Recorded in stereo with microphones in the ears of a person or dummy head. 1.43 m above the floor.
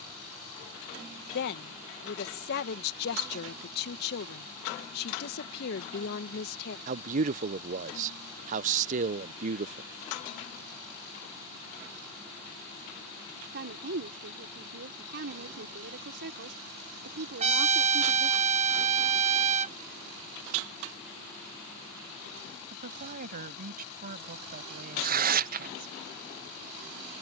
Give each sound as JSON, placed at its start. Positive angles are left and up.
{"t": 1.3, "sound": "a woman speaking", "side_deg": 55}
{"t": 6.9, "sound": "a man speaking", "side_deg": -45}
{"t": 13.5, "sound": "a woman speaking", "side_deg": -65}
{"t": 17.4, "sound": "a trumpet", "side_deg": -30}
{"t": 22.7, "sound": "a woman speaking", "side_deg": -45}
{"t": 25.0, "sound": "tearing paper", "side_deg": -40}